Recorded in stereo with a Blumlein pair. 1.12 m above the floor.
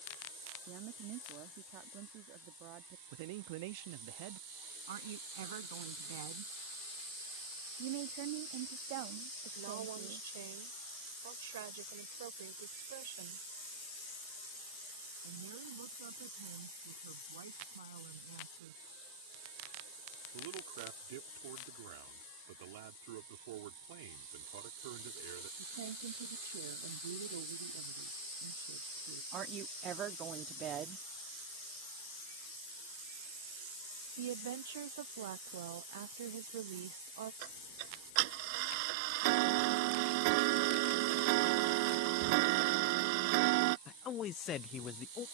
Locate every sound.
0.7 s a woman speaking: 40° right
3.1 s a man speaking: 50° right
4.9 s a woman speaking: 55° right
7.8 s a woman speaking: 50° right
9.5 s a woman speaking: 60° right
15.2 s a woman speaking: 65° right
20.3 s a man speaking: 50° right
25.6 s a woman speaking: 65° right
29.3 s a woman speaking: 30° right
34.2 s a woman speaking: 55° right
37.4 s ticking: 45° right
43.9 s a man speaking: 30° left